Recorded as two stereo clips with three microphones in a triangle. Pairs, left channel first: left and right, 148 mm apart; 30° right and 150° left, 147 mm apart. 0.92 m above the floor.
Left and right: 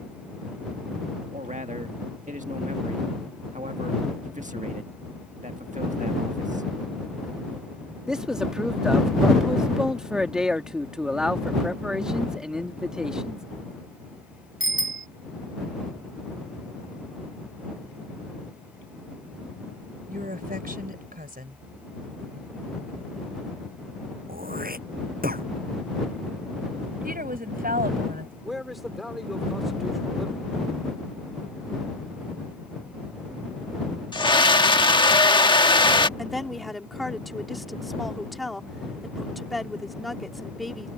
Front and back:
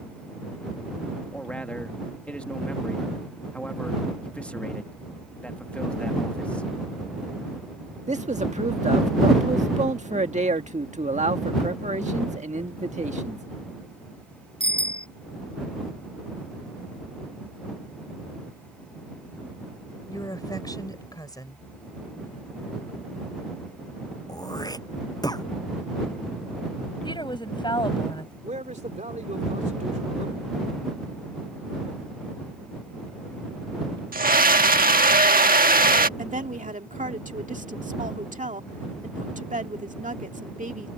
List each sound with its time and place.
1.3 s a man speaking: 110° right
8.1 s a man speaking: 175° right
14.6 s a bicycle bell: 80° right
20.1 s a woman speaking: 95° right
24.3 s throat clearing: 95° right
27.0 s a woman speaking: 90° right
28.4 s a man speaking: straight behind
34.1 s a scream: 145° left
36.2 s a woman speaking: straight behind